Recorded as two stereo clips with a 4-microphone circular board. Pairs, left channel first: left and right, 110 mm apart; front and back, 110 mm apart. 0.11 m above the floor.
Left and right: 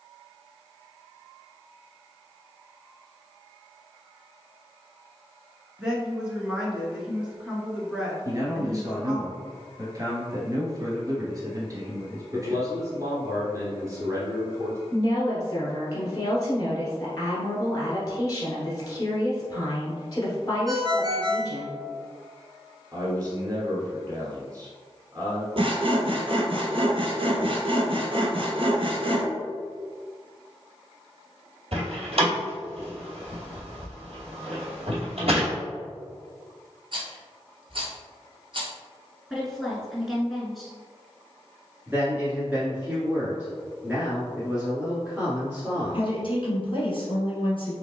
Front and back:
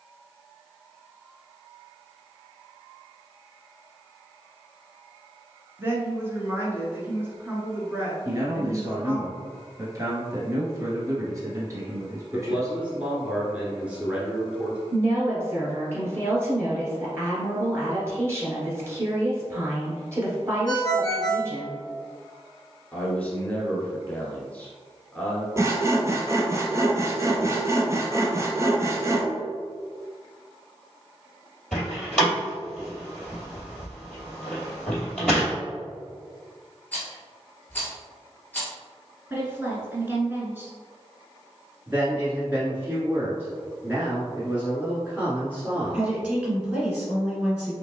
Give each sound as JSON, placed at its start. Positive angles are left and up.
{"t": 5.8, "sound": "a woman speaking", "azimuth_deg": -160, "distance_m": 1.1}
{"t": 8.2, "sound": "a man speaking", "azimuth_deg": -130, "distance_m": 1.6}
{"t": 12.3, "sound": "a man speaking", "azimuth_deg": -110, "distance_m": 1.6}
{"t": 14.9, "sound": "a woman speaking", "azimuth_deg": 130, "distance_m": 1.7}
{"t": 20.7, "sound": "a ringtone", "azimuth_deg": -45, "distance_m": 1.2}
{"t": 22.9, "sound": "a man speaking", "azimuth_deg": -70, "distance_m": 1.5}
{"t": 25.6, "sound": "sawing", "azimuth_deg": -120, "distance_m": 0.6}
{"t": 31.7, "sound": "a door slam", "azimuth_deg": -80, "distance_m": 2.0}
{"t": 36.9, "sound": "a rattle", "azimuth_deg": -70, "distance_m": 1.5}
{"t": 39.3, "sound": "a woman speaking", "azimuth_deg": 180, "distance_m": 1.1}
{"t": 41.9, "sound": "a man speaking", "azimuth_deg": -145, "distance_m": 1.4}
{"t": 45.9, "sound": "a woman speaking", "azimuth_deg": 110, "distance_m": 1.9}